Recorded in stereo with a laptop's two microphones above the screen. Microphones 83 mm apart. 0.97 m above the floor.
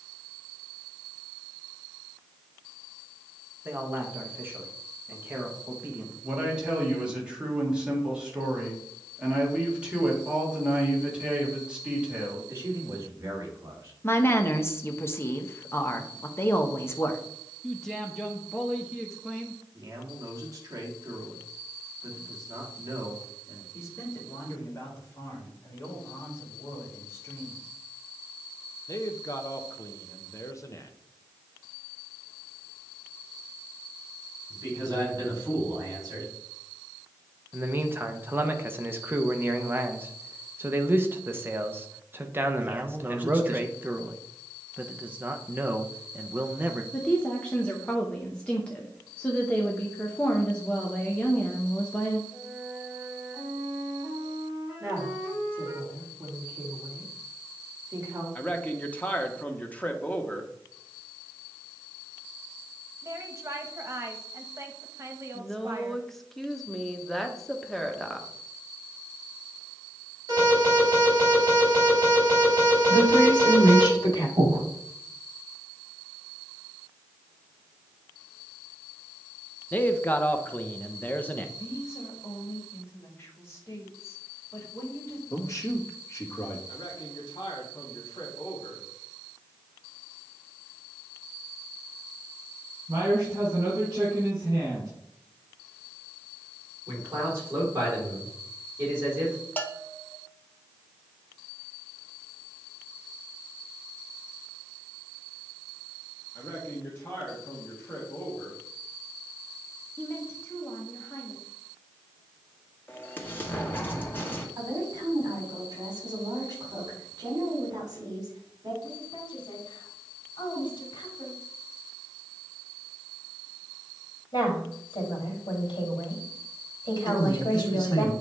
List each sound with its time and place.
3.6 s a man speaking: 25° right (ahead or behind), 1.1 m
6.2 s a man speaking: 10° right (ahead or behind), 1.8 m
12.5 s a man speaking: 35° right (ahead or behind), 1.8 m
14.0 s a woman speaking: 30° left (ahead or behind), 0.6 m
17.6 s a man speaking: 5° left (ahead or behind), 0.8 m
19.7 s a man speaking: 45° right (ahead or behind), 1.6 m
23.7 s a man speaking: 35° left (ahead or behind), 1.9 m
28.9 s a man speaking: 40° left (ahead or behind), 0.8 m
34.5 s a man speaking: 45° right (ahead or behind), 4 m
37.5 s a man speaking: 25° right (ahead or behind), 0.7 m
42.6 s a man speaking: 20° right (ahead or behind), 0.6 m
46.9 s a woman speaking: 15° left (ahead or behind), 0.7 m
52.3 s a flute: 45° right (ahead or behind), 4.5 m
54.8 s a woman speaking: 30° right (ahead or behind), 2 m
58.4 s a man speaking: 20° left (ahead or behind), 1.3 m
63.0 s a woman speaking: 35° right (ahead or behind), 1.1 m
65.3 s a woman speaking: 5° left (ahead or behind), 1.1 m
70.3 s an alarm: 40° right (ahead or behind), 3.5 m
72.9 s a woman speaking: 60° left (ahead or behind), 2.0 m
74.4 s breathing: 55° right (ahead or behind), 2 m
79.7 s a man speaking: 20° left (ahead or behind), 0.7 m
81.6 s a woman speaking: 30° left (ahead or behind), 2 m
85.3 s a man speaking: 40° left (ahead or behind), 1.6 m
86.7 s a man speaking: 60° left (ahead or behind), 2 m
92.9 s a man speaking: 45° right (ahead or behind), 4 m
96.9 s a man speaking: 35° right (ahead or behind), 3.5 m
99.6 s a bell: 20° left (ahead or behind), 0.6 m
106.3 s a man speaking: 25° left (ahead or behind), 1.3 m
110.0 s a woman speaking: 25° left (ahead or behind), 1.3 m
112.9 s an explosion: 25° left (ahead or behind), 1.4 m
114.6 s a woman speaking: 50° right (ahead or behind), 3 m
118.8 s a woman speaking: 80° left, 2.5 m
124.3 s a woman speaking: 70° left (ahead or behind), 2.5 m
127.0 s a man speaking: 60° left (ahead or behind), 2 m